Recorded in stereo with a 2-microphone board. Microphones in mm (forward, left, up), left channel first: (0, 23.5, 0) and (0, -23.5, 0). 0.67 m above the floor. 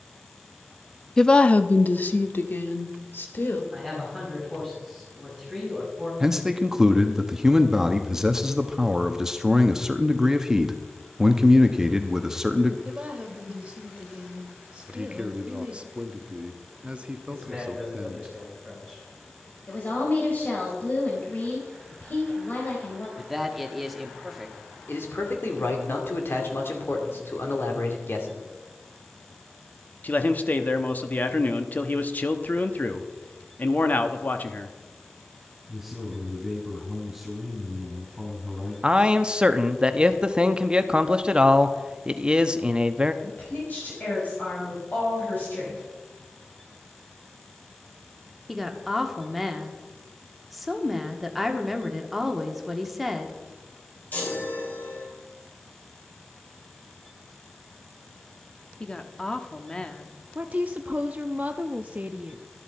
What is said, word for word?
If I have been deceived again, still I have a hundred horses, or three or four. Hence they concluded that the human body possesses the power of destroying a certain degree of heat when communicated with a certain degree. If I have been deceived again, but he carried it off splendidly, as he felt himself thin. It was all made of shells, blue and green, pink, lilac, and what? That it is imperfect. It is perfectly right not to attach much importance to unelaborated guesses. She let him stay there most of the afternoon till he was chilled through and through, and worn out with watching her. I am certain that if the thing can be accomplished at all, it is in a very... Pinched Eric's arm with all her strength. He got awful mad. So mad that I remembered it always what he said. He got awful mad. What do you suppose your mother will say to you?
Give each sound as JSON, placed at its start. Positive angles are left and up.
{"t": 1.2, "sound": "a woman speaking", "side_deg": 10, "distance_m": 0.5}
{"t": 3.7, "sound": "a man speaking", "side_deg": 15, "distance_m": 5.5}
{"t": 6.2, "sound": "a man speaking", "side_deg": -10, "distance_m": 0.8}
{"t": 12.8, "sound": "a woman speaking", "side_deg": -20, "distance_m": 2.5}
{"t": 14.9, "sound": "a man speaking", "side_deg": -25, "distance_m": 1.0}
{"t": 17.3, "sound": "a man speaking", "side_deg": 15, "distance_m": 4.5}
{"t": 19.7, "sound": "a woman speaking", "side_deg": 40, "distance_m": 3.5}
{"t": 23.2, "sound": "a man speaking", "side_deg": -5, "distance_m": 1.5}
{"t": 24.9, "sound": "a man speaking", "side_deg": 55, "distance_m": 2.5}
{"t": 30.0, "sound": "a man speaking", "side_deg": 35, "distance_m": 1.0}
{"t": 35.7, "sound": "a man speaking", "side_deg": -5, "distance_m": 4.0}
{"t": 38.8, "sound": "a man speaking", "side_deg": -20, "distance_m": 0.7}
{"t": 43.2, "sound": "a woman speaking", "side_deg": 45, "distance_m": 4.5}
{"t": 48.5, "sound": "a woman speaking", "side_deg": -5, "distance_m": 1.5}
{"t": 54.1, "sound": "a chime", "side_deg": 40, "distance_m": 4.5}
{"t": 58.8, "sound": "a woman speaking", "side_deg": 20, "distance_m": 1.1}
{"t": 60.4, "sound": "a woman speaking", "side_deg": -35, "distance_m": 0.5}